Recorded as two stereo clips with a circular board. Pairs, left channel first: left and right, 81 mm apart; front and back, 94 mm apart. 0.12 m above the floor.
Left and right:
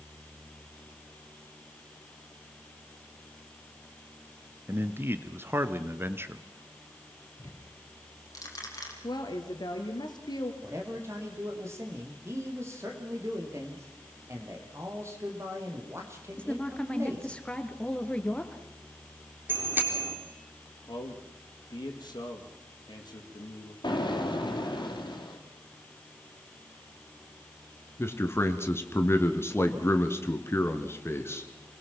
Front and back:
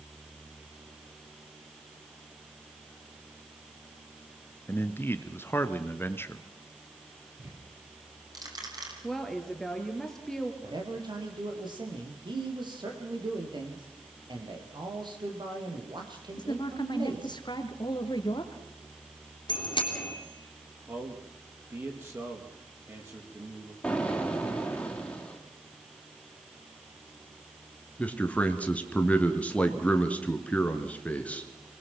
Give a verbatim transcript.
And indeed, it was hardly an adventure. Well, Isabel, you must be a. Whatever Tiny Doerk was saying, he was certainly doing things, and they all stood by and watched him Is the mark on my neck described all over York? Oh, be it so, answered the new. Mister Francis permitted a slight grimace to appear on his face.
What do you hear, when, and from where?
4.7 s a man speaking: 50° right, 1.3 m
7.4 s ticking: 135° left, 4.5 m
9.0 s a woman speaking: 85° left, 2 m
10.6 s a man speaking: 145° right, 4.5 m
16.4 s a woman speaking: 15° left, 2 m
19.5 s a bicycle bell: 25° right, 3.5 m
20.9 s a man speaking: 115° left, 4 m
23.8 s an explosion: 80° left, 3 m
28.0 s a man speaking: 65° left, 1.8 m